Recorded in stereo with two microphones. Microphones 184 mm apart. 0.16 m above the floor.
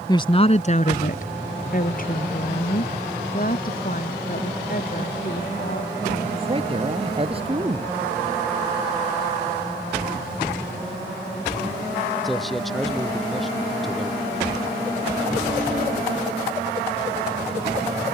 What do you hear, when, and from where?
0.1 s a woman speaking: 20° left (ahead or behind); by 7.0 s 50° left (ahead or behind)
6.5 s a man speaking: 30° right (ahead or behind)
12.2 s a man speaking: centre (ahead or behind)